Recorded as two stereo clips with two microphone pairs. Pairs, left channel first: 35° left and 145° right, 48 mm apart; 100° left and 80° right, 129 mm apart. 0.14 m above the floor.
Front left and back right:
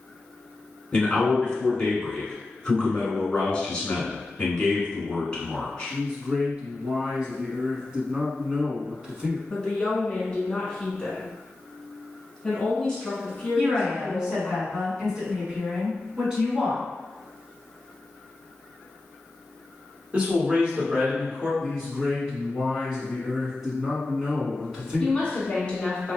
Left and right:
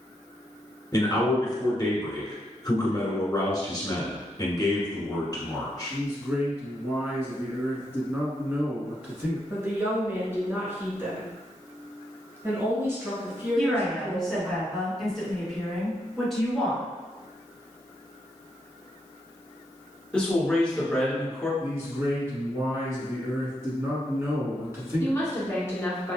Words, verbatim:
An hour before daybreak, Cucumetto aroused his men and gave the word to march. These great and wise of the earth did not know what to think. But the young man did not heed them, and only struck the furious... Here I am, said Vatha, instantly appearing. What do you want? This will raise the bread in the court. These great and wise of the earth did not know what to think. You must have begged enough by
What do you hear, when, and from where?
0.9 s a man speaking: 80° left, 1.3 m
5.9 s a man speaking: 140° right, 1.1 m
9.5 s a woman speaking: 25° right, 1.3 m
13.6 s a woman speaking: 170° right, 1.7 m
20.1 s a man speaking: 175° left, 1.3 m
21.6 s a man speaking: 95° right, 1.3 m
25.0 s a woman speaking: 70° left, 1.2 m